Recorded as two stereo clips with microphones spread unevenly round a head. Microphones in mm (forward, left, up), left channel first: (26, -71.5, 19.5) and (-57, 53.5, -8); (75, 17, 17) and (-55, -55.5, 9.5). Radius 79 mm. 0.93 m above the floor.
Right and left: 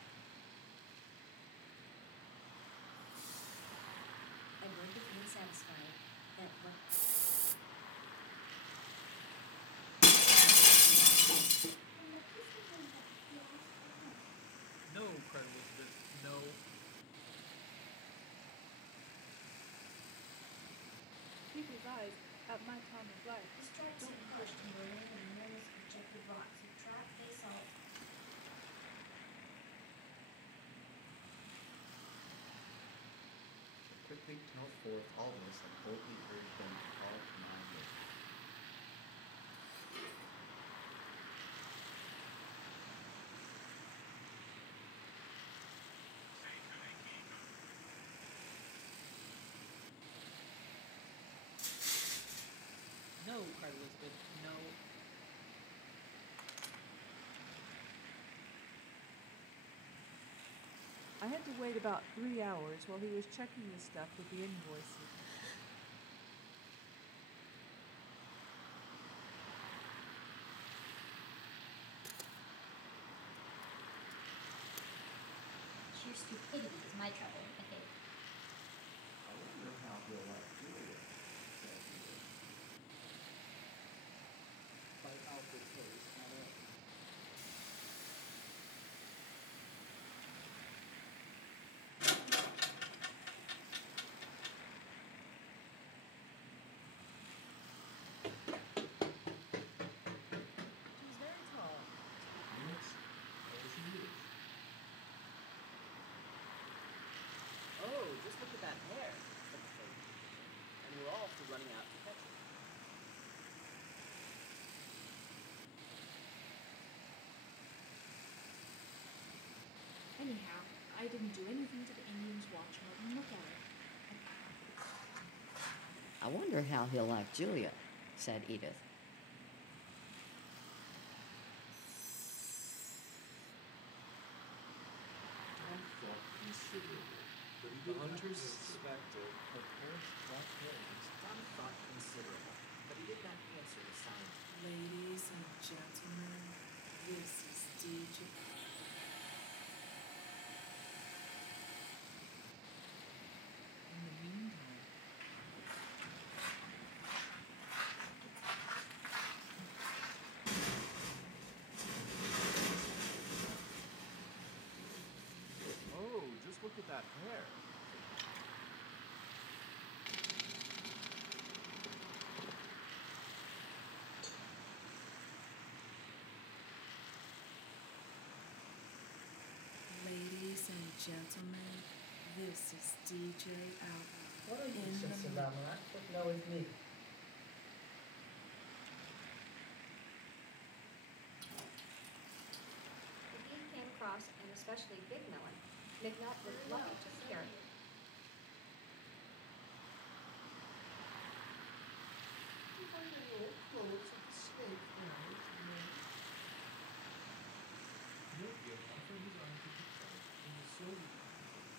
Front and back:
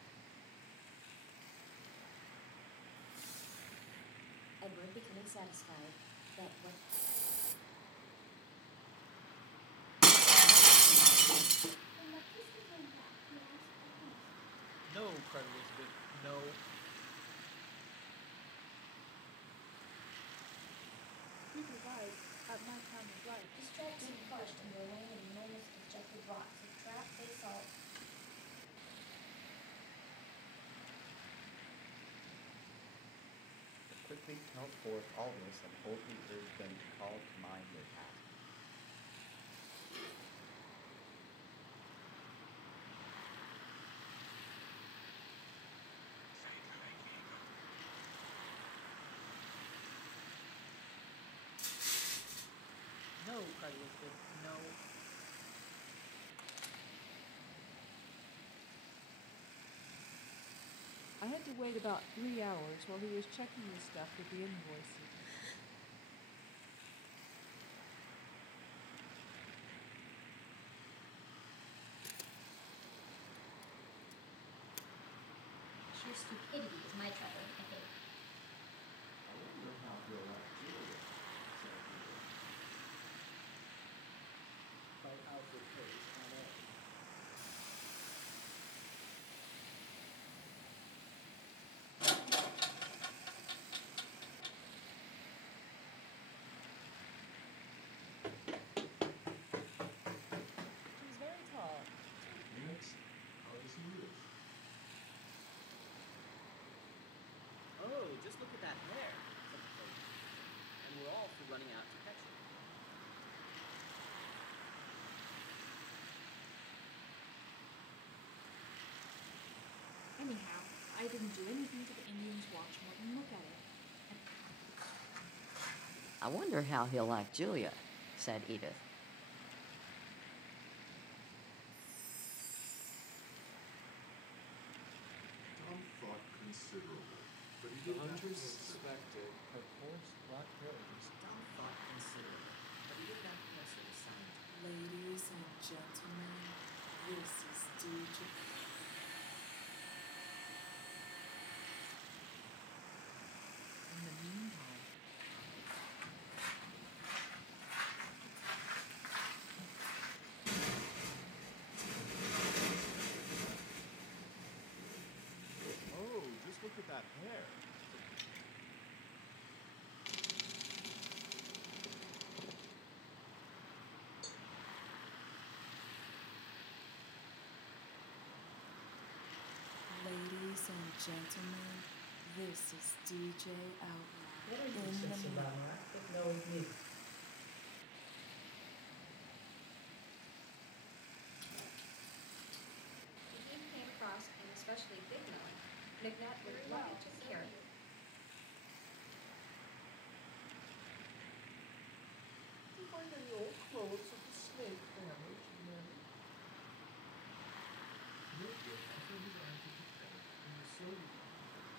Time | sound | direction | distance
3.0 | laughter | 10° right | 5.5 m
4.6 | a woman speaking | 35° right | 1.8 m
6.9 | a hiss | 120° left | 0.8 m
10.0 | breaking glass | 65° right | 1.2 m
12.0 | a woman speaking | 10° right | 5.5 m
14.8 | a man speaking | 65° right | 1.0 m
21.5 | a woman speaking | 155° left | 0.8 m
23.6 | a woman speaking | 30° right | 5 m
27.9 | snoring | straight ahead | 4 m
33.9 | a man speaking | 50° right | 1.6 m
39.5 | dishes clattering | 10° right | 7 m
46.3 | whispering | 40° right | 1.9 m
51.6 | an explosion | 10° left | 6 m
53.2 | a man speaking | 105° left | 1.2 m
56.4 | a pop | 45° left | 2 m
61.2 | a woman speaking | 75° left | 0.5 m
65.2 | a gasp | 10° left | 5 m
72.0 | a camera shutter | 30° left | 0.8 m
75.9 | a woman speaking | 5° left | 6 m
79.2 | a woman speaking | 20° left | 4 m
85.0 | a man speaking | 5° left | 2.5 m
87.4 | a hiss | 20° right | 2.0 m
92.0 | a rattle | 35° right | 1.3 m
98.2 | running footsteps | 135° left | 1.0 m
101.0 | a woman speaking | 80° right | 0.9 m
102.5 | a man speaking | 40° right | 6 m
107.8 | a man speaking | 55° left | 1.7 m
120.2 | a woman speaking | 5° right | 1.7 m
124.3 | footsteps | 20° left | 2.0 m
126.2 | a woman speaking | 75° right | 0.5 m
131.7 | a chime | 135° right | 0.9 m
135.6 | a man speaking | 10° right | 7 m
137.9 | a man speaking | 75° left | 1.5 m
139.5 | a man speaking | 100° right | 0.7 m
141.2 | a man speaking | 35° left | 3 m
144.5 | a woman speaking | 30° right | 1.8 m
148.3 | a blender | straight ahead | 3 m
153.9 | a woman speaking | 70° right | 1.1 m
155.2 | footsteps | 15° right | 2.5 m
160.5 | tearing paper | 5° left | 5.5 m
165.9 | a man speaking | 80° left | 0.5 m
168.2 | dripping | 65° left | 2.5 m
170.1 | frying | 35° left | 0.9 m
174.2 | a cowbell | 5° left | 3.5 m
179.9 | a woman speaking | 35° right | 0.7 m
184.5 | a man speaking | 25° left | 5.5 m
191.4 | keys jangling | 60° left | 4 m
193.3 | a woman speaking | 40° left | 3 m
196.4 | a woman speaking | straight ahead | 4 m
202.7 | a man speaking | 45° right | 5 m
208.3 | a man speaking | 60° left | 4 m